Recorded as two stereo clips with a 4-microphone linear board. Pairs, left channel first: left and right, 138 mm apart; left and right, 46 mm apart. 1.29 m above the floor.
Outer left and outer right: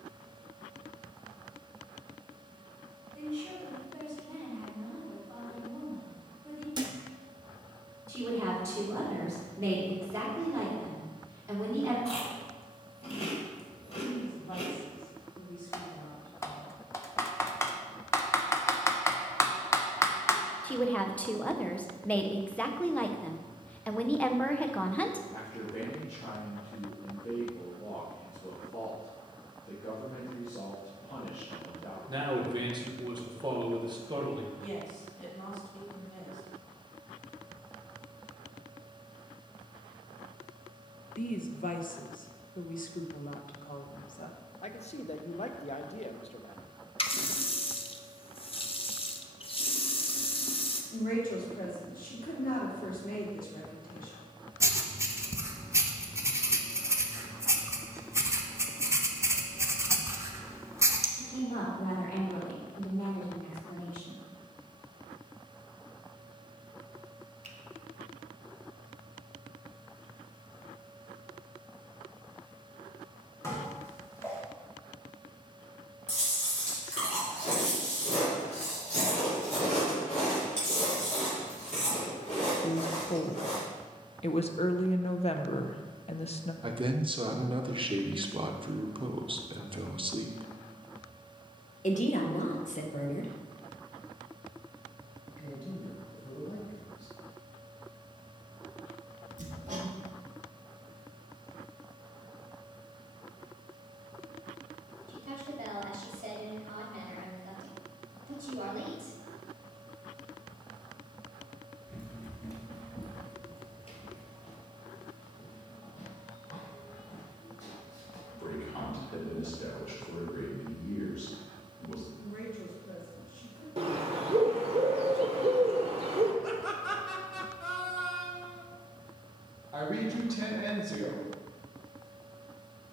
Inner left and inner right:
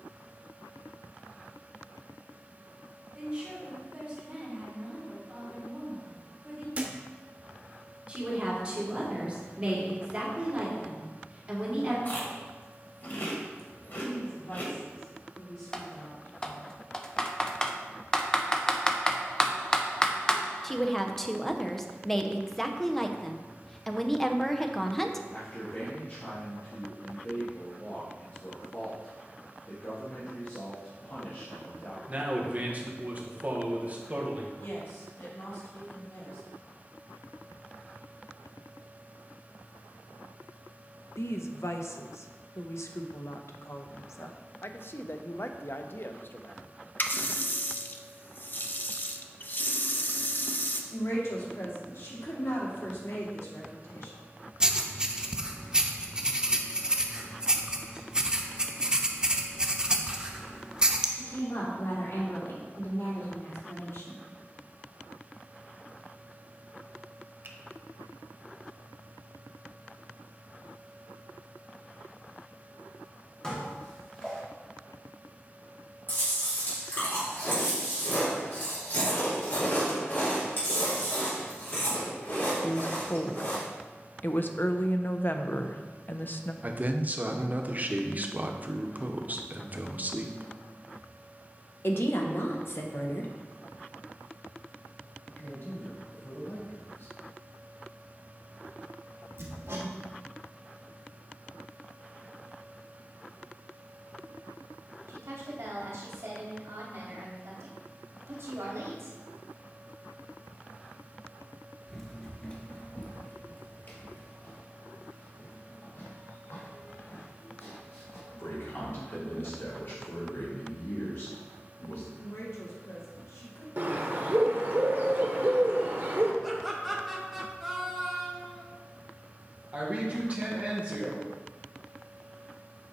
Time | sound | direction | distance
3.1 | a woman speaking | 10° right (ahead or behind) | 3.5 m
6.8 | a thud | 35° right (ahead or behind) | 0.9 m
8.1 | a woman speaking | 20° right (ahead or behind) | 3 m
12.1 | chewing | 45° left (ahead or behind) | 1.6 m
14.0 | a woman speaking | 75° left (ahead or behind) | 1.3 m
15.7 | typing on a keyboard | 20° left (ahead or behind) | 0.7 m
20.6 | a woman speaking | 10° left (ahead or behind) | 0.7 m
25.3 | a man speaking | 50° left (ahead or behind) | 1.8 m
32.1 | a man speaking | 30° right (ahead or behind) | 1.4 m
34.6 | a woman speaking | 60° left (ahead or behind) | 1.9 m
41.2 | a woman speaking | 80° left | 0.8 m
44.6 | a man speaking | 50° left (ahead or behind) | 0.6 m
47.0 | a running tap | 40° left (ahead or behind) | 0.6 m
50.9 | a woman speaking | 85° left | 2.5 m
54.6 | writing | 20° right (ahead or behind) | 0.7 m
61.2 | a woman speaking | 80° left | 3 m
67.4 | a finger snap | 55° right (ahead or behind) | 1.0 m
73.4 | dishes clattering | 20° left (ahead or behind) | 2 m
76.1 | chewing | 55° left (ahead or behind) | 3.5 m
82.6 | a woman speaking | 50° left (ahead or behind) | 0.6 m
86.6 | a man speaking | 40° right (ahead or behind) | 0.8 m
91.8 | a woman speaking | 60° left (ahead or behind) | 1.1 m
95.3 | a man speaking | 70° left (ahead or behind) | 3.5 m
99.4 | hammering | 65° right (ahead or behind) | 1.3 m
105.1 | a woman speaking | 90° right | 2.5 m
111.9 | running footsteps | 5° left (ahead or behind) | 1.3 m
118.3 | a man speaking | 60° left (ahead or behind) | 3.5 m
122.2 | a woman speaking | 75° left (ahead or behind) | 1.2 m
123.8 | a bird | 45° right (ahead or behind) | 0.9 m
126.4 | laughter | centre (ahead or behind) | 1.6 m
129.7 | a woman speaking | 25° right (ahead or behind) | 1.6 m